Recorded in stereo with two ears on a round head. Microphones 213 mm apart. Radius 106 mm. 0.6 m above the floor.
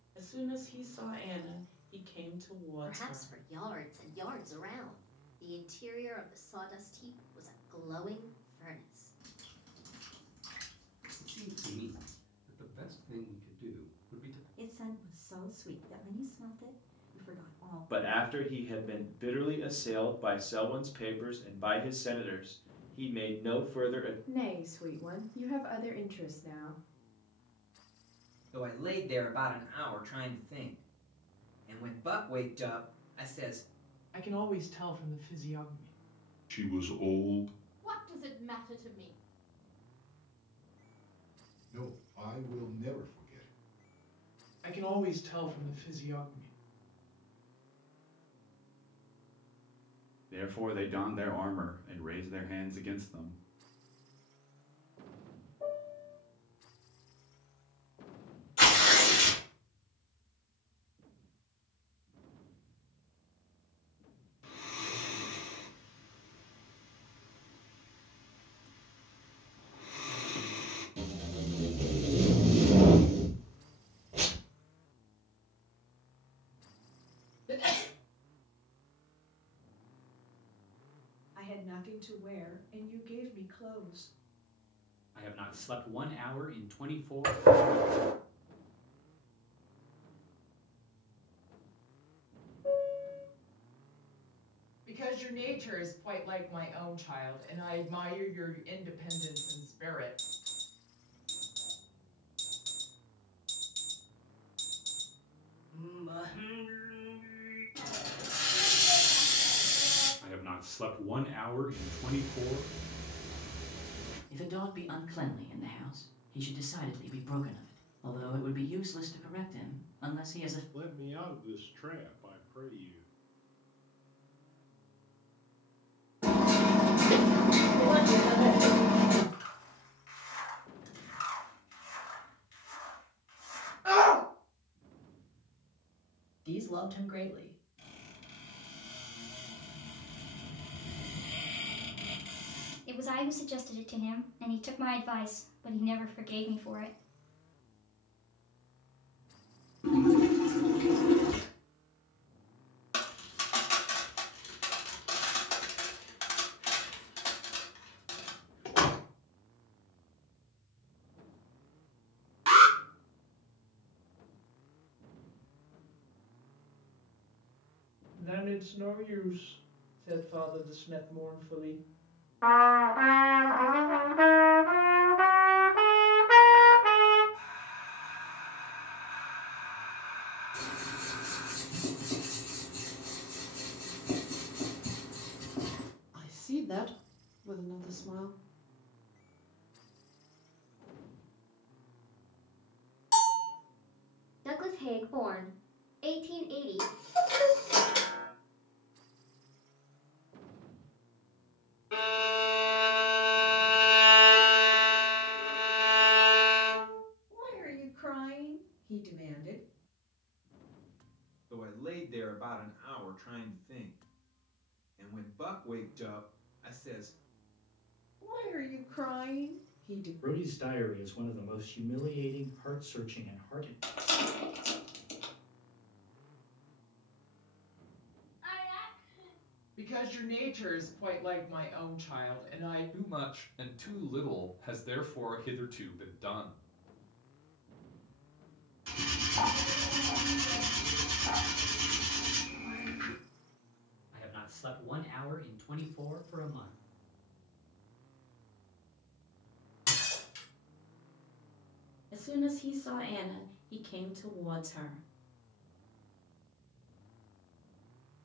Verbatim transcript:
As soon as he saw Anna, he came towards Perhaps her. for yards and yards around, the interior of the sawdust heap was a glowing furnace. It seemed to me that the best thing we could do would be to. Its scent was so sweet that when you smelt it, you forgot all. But after he had been bitterly assailed by Selwyn's papers and by his senators, he made no further ad- Nay, sweet one, you have other interests now. Though I laid there about an hour trying to think. And when Buck waked up, I says, I can always tell from the physiognomy. She was old. What does it matter to me? No, I will never forget. I can always tell from the physiognomy. Therefore they donned their armor and raised their hands against them. I had nothing to wear, and you gave me clothes. I have not slept one hour in twenty-four. Because your nature is quite like my own, child, and I admire your independence and spirit. I have not slept one hour in twenty-four. If a dog be uncleanly in the house, he should decidedly be broken of it, although it would be useless to correct him, unless he has a... Let me out of this trap, I pray you. These loved him greatly. It was I who suggested it to him, and he took my advice, but he never forgave me for it. Then it's no use, said Father De Smet mournfully. I see that, with another smile. Douglas Haig born, eighteen eighty. Why are you crying? He demanded. Though I laid there about an hour trying to think. And when Buck waked up, I says, Why are you crying? He de- Brody's diary is one of the most humiliating, heart-searching, and heart... Because your nature is quite like my own, child, and I... Too much and too little has therefore hitherto been done. I have not slept one hour in twenty-four for a month. As soon as he saw Anna, he came towards her.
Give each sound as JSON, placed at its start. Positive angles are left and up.
{"t": 0.1, "sound": "a woman speaking", "side_deg": -15, "distance_m": 1.1}
{"t": 2.8, "sound": "a woman speaking", "side_deg": 10, "distance_m": 1.0}
{"t": 9.2, "sound": "dripping", "side_deg": -20, "distance_m": 1.3}
{"t": 11.2, "sound": "a man speaking", "side_deg": -30, "distance_m": 0.8}
{"t": 14.6, "sound": "a woman speaking", "side_deg": -20, "distance_m": 0.6}
{"t": 17.9, "sound": "a man speaking", "side_deg": 5, "distance_m": 0.7}
{"t": 24.3, "sound": "a woman speaking", "side_deg": 15, "distance_m": 0.5}
{"t": 28.5, "sound": "a man speaking", "side_deg": -30, "distance_m": 0.8}
{"t": 34.1, "sound": "a woman speaking", "side_deg": 35, "distance_m": 1.8}
{"t": 36.5, "sound": "a man speaking", "side_deg": 30, "distance_m": 0.7}
{"t": 37.8, "sound": "a woman speaking", "side_deg": -10, "distance_m": 1.0}
{"t": 41.7, "sound": "a man speaking", "side_deg": -35, "distance_m": 0.9}
{"t": 44.6, "sound": "a woman speaking", "side_deg": 45, "distance_m": 1.4}
{"t": 50.3, "sound": "a man speaking", "side_deg": -10, "distance_m": 0.6}
{"t": 55.6, "sound": "a piano", "side_deg": 15, "distance_m": 1.1}
{"t": 58.6, "sound": "tearing paper", "side_deg": 40, "distance_m": 1.8}
{"t": 64.4, "sound": "snoring", "side_deg": 55, "distance_m": 0.6}
{"t": 71.0, "sound": "tape being pulled", "side_deg": -30, "distance_m": 0.6}
{"t": 77.5, "sound": "a sneeze", "side_deg": 35, "distance_m": 1.5}
{"t": 81.3, "sound": "a woman speaking", "side_deg": -5, "distance_m": 1.1}
{"t": 85.2, "sound": "a man speaking", "side_deg": 5, "distance_m": 0.7}
{"t": 87.2, "sound": "a gunshot", "side_deg": -35, "distance_m": 0.5}
{"t": 92.6, "sound": "a piano", "side_deg": 35, "distance_m": 0.9}
{"t": 94.9, "sound": "a woman speaking", "side_deg": 50, "distance_m": 1.8}
{"t": 99.1, "sound": "an alarm", "side_deg": 5, "distance_m": 0.8}
{"t": 105.7, "sound": "singing", "side_deg": 65, "distance_m": 1.3}
{"t": 107.8, "sound": "a hiss", "side_deg": 35, "distance_m": 0.8}
{"t": 110.2, "sound": "a man speaking", "side_deg": 0, "distance_m": 0.6}
{"t": 111.7, "sound": "ticking", "side_deg": -45, "distance_m": 0.6}
{"t": 114.3, "sound": "a man speaking", "side_deg": 15, "distance_m": 1.0}
{"t": 120.7, "sound": "a man speaking", "side_deg": -15, "distance_m": 0.6}
{"t": 126.2, "sound": "hammering", "side_deg": -10, "distance_m": 0.8}
{"t": 129.3, "sound": "a zipper", "side_deg": 35, "distance_m": 1.3}
{"t": 133.8, "sound": "a shout", "side_deg": -5, "distance_m": 0.6}
{"t": 136.4, "sound": "a man speaking", "side_deg": 35, "distance_m": 1.8}
{"t": 137.8, "sound": "a squeak", "side_deg": 55, "distance_m": 1.7}
{"t": 142.9, "sound": "a woman speaking", "side_deg": 30, "distance_m": 0.8}
{"t": 149.8, "sound": "a splash", "side_deg": 70, "distance_m": 0.8}
{"t": 152.9, "sound": "a dropped coin", "side_deg": 25, "distance_m": 0.6}
{"t": 158.7, "sound": "a splash", "side_deg": 60, "distance_m": 0.6}
{"t": 162.5, "sound": "an alarm", "side_deg": -25, "distance_m": 0.6}
{"t": 168.2, "sound": "a woman speaking", "side_deg": -30, "distance_m": 0.7}
{"t": 172.4, "sound": "a trumpet", "side_deg": 0, "distance_m": 0.6}
{"t": 177.3, "sound": "breathing", "side_deg": 60, "distance_m": 1.1}
{"t": 180.5, "sound": "scissors", "side_deg": 10, "distance_m": 0.9}
{"t": 186.1, "sound": "a woman speaking", "side_deg": 5, "distance_m": 0.5}
{"t": 193.1, "sound": "a bell", "side_deg": 60, "distance_m": 1.1}
{"t": 194.4, "sound": "a woman speaking", "side_deg": -5, "distance_m": 0.9}
{"t": 196.8, "sound": "a chime", "side_deg": 20, "distance_m": 0.7}
{"t": 201.9, "sound": "a violin", "side_deg": 75, "distance_m": 1.2}
{"t": 207.3, "sound": "a woman speaking", "side_deg": 35, "distance_m": 0.9}
{"t": 211.5, "sound": "a man speaking", "side_deg": -15, "distance_m": 1.2}
{"t": 218.2, "sound": "a woman speaking", "side_deg": 15, "distance_m": 0.6}
{"t": 220.2, "sound": "a man speaking", "side_deg": 45, "distance_m": 1.3}
{"t": 223.8, "sound": "a rattle", "side_deg": 30, "distance_m": 0.6}
{"t": 228.4, "sound": "a child speaking", "side_deg": 55, "distance_m": 1.6}
{"t": 229.8, "sound": "a woman speaking", "side_deg": 45, "distance_m": 0.8}
{"t": 232.9, "sound": "a man speaking", "side_deg": 20, "distance_m": 0.6}
{"t": 238.9, "sound": "cutlery clinking", "side_deg": -25, "distance_m": 0.8}
{"t": 244.1, "sound": "a man speaking", "side_deg": 45, "distance_m": 1.7}
{"t": 249.9, "sound": "dishes clattering", "side_deg": 60, "distance_m": 1.0}
{"t": 252.1, "sound": "a woman speaking", "side_deg": 25, "distance_m": 1.0}